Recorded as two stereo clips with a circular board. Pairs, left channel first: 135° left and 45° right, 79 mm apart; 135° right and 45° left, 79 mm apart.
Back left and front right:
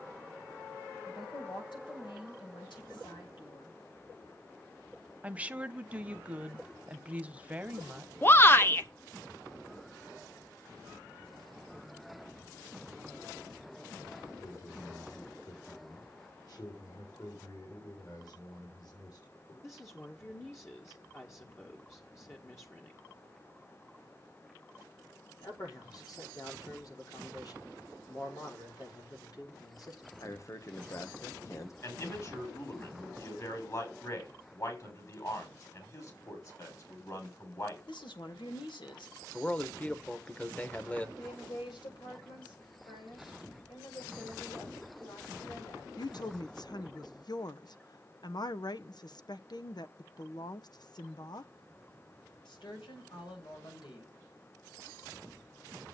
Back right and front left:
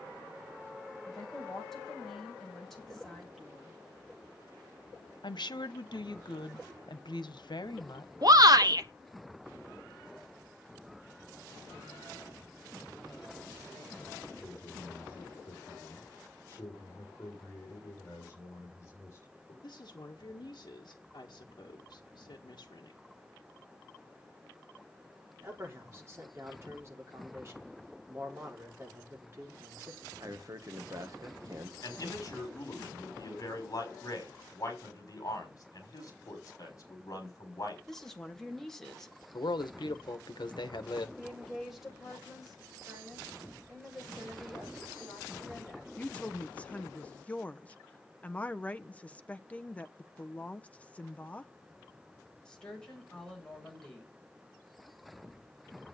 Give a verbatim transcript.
Bumper walked up the lane and went to the side door. I'm sure it would do you good, and please very much. Why? This is one of your nieces, I suppose, said Miss Rennick. Upper House sat down terms of accommodation, more moderate than had hitherto been insisted. I refer to Nebraska, Kent. An immature Uluman in very light gray, white under the arms, and his sports specs would run from white. This is one of your nieces. The world is beautiful because they have lived. The engaged apartments, furnished, in the vicinity of North Surrender. You told me this honey was yours. Am I right in suspecting that it belongs to Simba? Sturgeon a la Normandy.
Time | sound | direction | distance
1.0 | a woman speaking | 140° left | 10 m
5.2 | a woman speaking | 115° right | 1.2 m
8.2 | a shout | 75° left | 1.3 m
14.4 | a man speaking | 170° left | 7 m
19.6 | a woman speaking | 170° right | 1.9 m
25.4 | a man speaking | 100° left | 5.5 m
30.2 | a man speaking | 90° left | 1.8 m
31.8 | a man speaking | straight behind | 6 m
37.9 | a woman speaking | 140° left | 2.5 m
39.3 | a man speaking | 155° right | 1.6 m
41.2 | a woman speaking | 130° left | 9 m
46.0 | a woman speaking | 155° left | 0.8 m
52.5 | a woman speaking | 145° left | 6.5 m